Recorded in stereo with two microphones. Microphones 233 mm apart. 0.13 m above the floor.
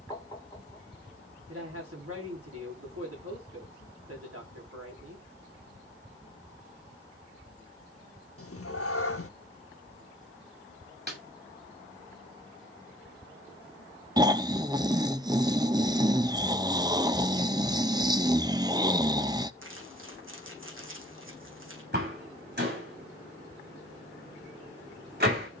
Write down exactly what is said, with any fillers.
Then I have some writing to do before the post goes, said the doctor brightly.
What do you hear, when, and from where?
0.1 s tapping: 15° left (ahead or behind), 1.9 m
1.5 s a man speaking: 70° right (ahead or behind), 9.5 m
8.4 s a cat meowing: 70° left (ahead or behind), 1.3 m
11.1 s a snare drum: 45° right (ahead or behind), 7.5 m
14.2 s snoring: 15° right (ahead or behind), 0.6 m
19.6 s crumpling: 60° right (ahead or behind), 6 m
21.9 s a door slam: 45° right (ahead or behind), 8 m